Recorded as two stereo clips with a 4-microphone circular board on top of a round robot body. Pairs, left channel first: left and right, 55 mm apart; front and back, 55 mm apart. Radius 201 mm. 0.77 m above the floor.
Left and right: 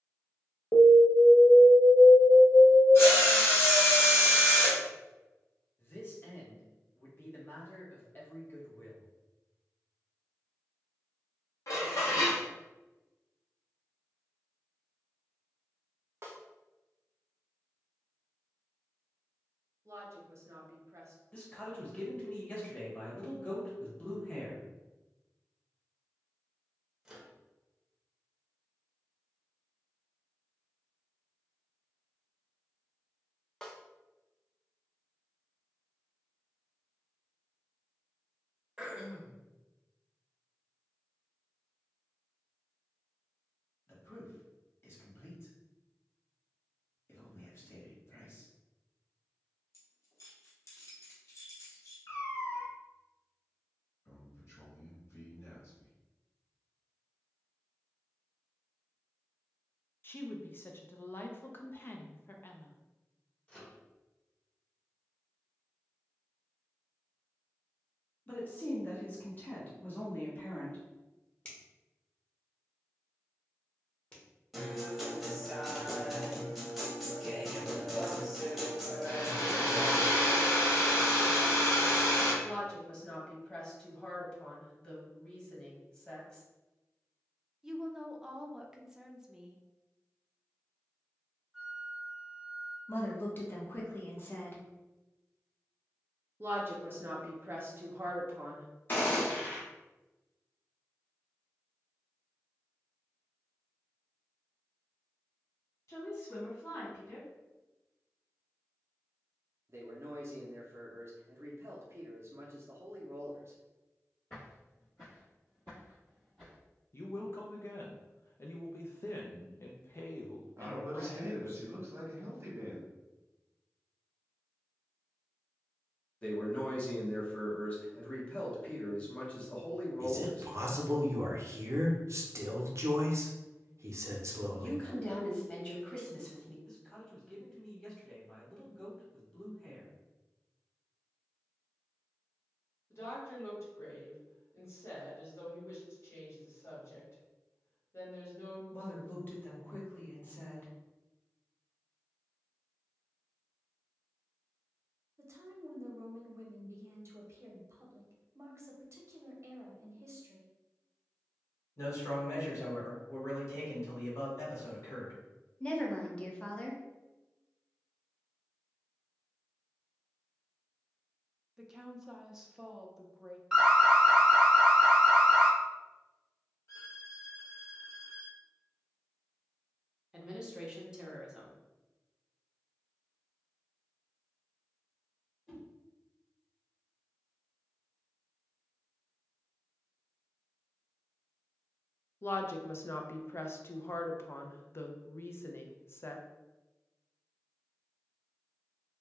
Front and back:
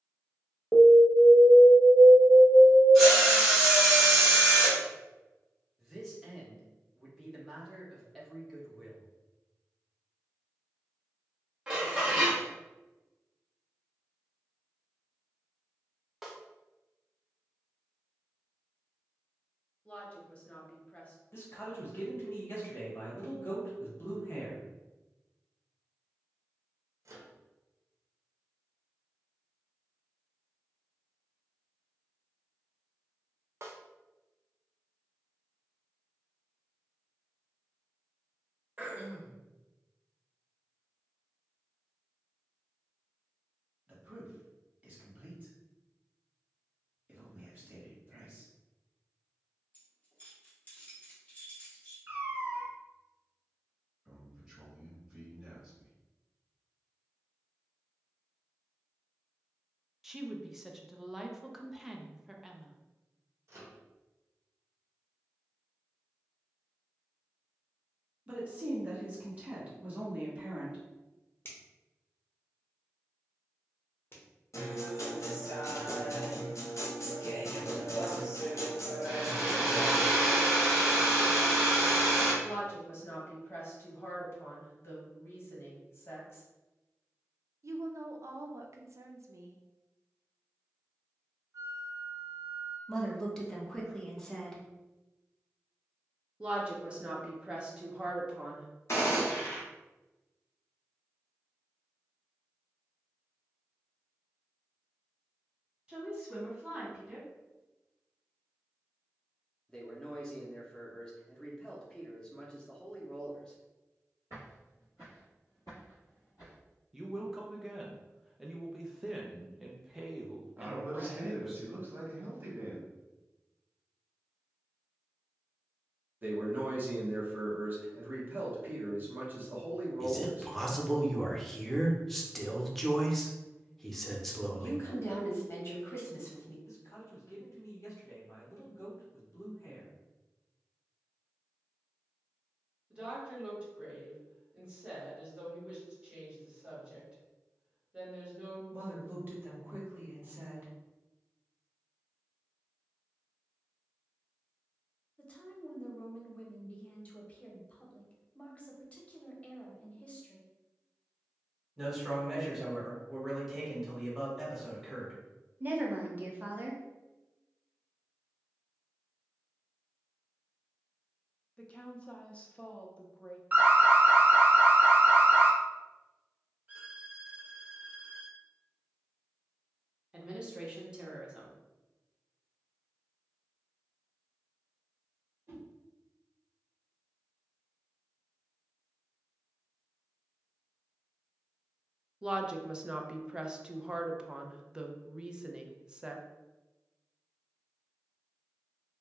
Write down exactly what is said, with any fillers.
This end would be the matter of every good will. Logic must not be pressed. This cottage was given to me yesterday by a little goat with blue hair. The proof is complete. If only I've stated it thrice. From Petroleum v. Nasby. She would be such a delightful companion for Emma. But it seemed that his content was only apparent. Logic must not be pressed too hard, Tuan, the reasoning sex. You will know all what concerns me. Mother looked at them quickly and said, Logic must not be pressed too hard, Tuan. Shall we swim or fly, Peter? They were noisy in their fervors and repelled Peter as much as the holy rollers. You will come again, and you will be thin and pale. I don't understand it, but she looks like a healthy man. They were noisy in their fervors and repelled Peter as much as the holy rollers. Is it possible you are here still, Joyce? He said slowly. You come down and spend your Christmas with me. This cottage was given to me yesterday by a little goat with blue hair. The doctor looked grave and said, as though he wished to change the subject, Then there's no... Mother looked at them quickly and said, The time when the Roman women began to appear in public marks a particular era in history. No strong measures, however, were really taken until the above episode occurred. Never mind, dear father. The Count's eyes followed the great... Administration terrorism. Logic must not be pressed too hard upon the reasoning set.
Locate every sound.
0.7 s an alarm: 80° left, 0.6 m
3.0 s a drill: 95° left, 1.4 m
5.8 s a man speaking: 85° left, 1.0 m
11.7 s dishes clattering: 105° left, 0.8 m
16.2 s a snare drum: 95° right, 0.7 m
19.9 s a woman speaking: 65° right, 0.8 m
21.3 s a man speaking: 30° left, 1.3 m
27.1 s a microwave: 170° right, 0.8 m
33.6 s a snare drum: 165° left, 0.7 m
38.8 s throat clearing: 155° right, 1.0 m
43.9 s a man speaking: 125° left, 1.3 m
49.7 s keys jangling: 65° left, 0.8 m
52.1 s a cat meowing: 125° left, 0.5 m
54.0 s a man speaking: 95° left, 1.7 m
60.0 s a woman speaking: 100° left, 0.6 m
63.5 s a microwave: 155° left, 1.0 m
68.3 s a woman speaking: 130° left, 1.1 m
71.5 s a finger snap: 25° left, 1.1 m
74.5 s a guitar: 5° right, 0.9 m
79.0 s a hair dryer: 95° left, 1.4 m
82.4 s a woman speaking: 20° left, 1.4 m
87.6 s a woman speaking: 170° right, 0.6 m
91.5 s a flute: 175° right, 1.0 m
92.9 s a woman speaking: 75° left, 1.0 m
96.4 s a woman speaking: 115° right, 0.7 m
98.9 s a gunshot: 35° left, 0.7 m
105.9 s a woman speaking: 100° left, 1.6 m
109.7 s a man speaking: 75° right, 0.7 m
114.3 s footsteps: 145° left, 1.0 m; by 116.6 s 5° left, 1.1 m
116.9 s a man speaking: 95° left, 0.5 m
120.6 s a man speaking: 130° right, 0.8 m
126.2 s a man speaking: 145° left, 1.1 m
130.0 s a man speaking: 85° right, 0.7 m
134.6 s a woman speaking: 25° left, 1.4 m
136.7 s a man speaking: 15° left, 1.1 m
142.9 s a woman speaking: 110° left, 1.4 m
148.7 s a woman speaking: 135° left, 1.3 m
155.2 s a woman speaking: 65° right, 0.8 m
161.8 s a man speaking: 95° left, 1.3 m
165.6 s a woman speaking: 145° left, 0.8 m
171.6 s a woman speaking: 25° right, 0.7 m
173.5 s an alarm: 170° right, 0.9 m
176.7 s a violin: 120° left, 0.5 m
180.1 s a woman speaking: 140° right, 1.0 m
185.5 s a whoosh: 170° left, 1.3 m
192.2 s a woman speaking: 110° left, 0.5 m